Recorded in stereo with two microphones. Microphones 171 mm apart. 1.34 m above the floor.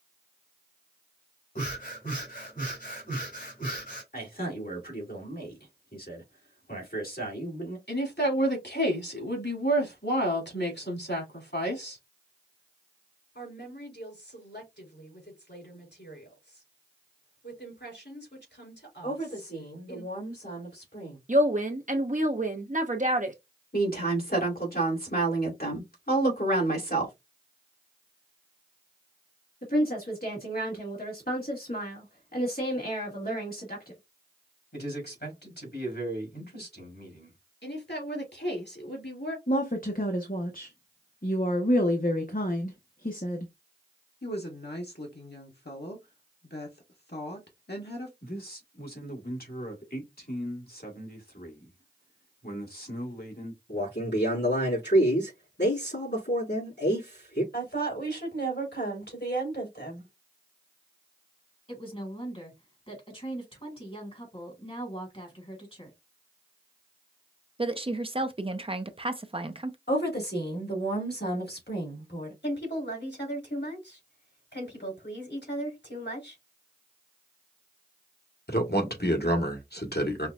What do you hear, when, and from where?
1.6 s breathing: 60° left (ahead or behind), 3 m
4.1 s a man speaking: 60° left (ahead or behind), 2 m
7.9 s a woman speaking: 85° left, 3 m
13.3 s a woman speaking: 90° left, 3.5 m
19.0 s a woman speaking: 60° left (ahead or behind), 2 m
21.3 s a woman speaking: 50° right (ahead or behind), 0.9 m
23.7 s a woman speaking: 65° left (ahead or behind), 2 m
29.6 s a woman speaking: 60° left (ahead or behind), 1.4 m
34.7 s a man speaking: 80° left, 3.5 m
37.6 s a woman speaking: 85° left, 2.5 m
39.5 s a woman speaking: 55° left (ahead or behind), 0.8 m
44.2 s a woman speaking: 75° left (ahead or behind), 0.9 m
48.2 s a man speaking: 65° left (ahead or behind), 1.6 m
53.7 s a man speaking: 80° left, 3.5 m
57.5 s a woman speaking: 75° left (ahead or behind), 3.5 m
61.7 s a woman speaking: 35° left (ahead or behind), 1.7 m
67.6 s a woman speaking: 30° right (ahead or behind), 0.6 m
69.9 s a woman speaking: 70° left (ahead or behind), 1.9 m
72.4 s a woman speaking: 85° left, 3.5 m
78.5 s a man speaking: 70° left (ahead or behind), 1.3 m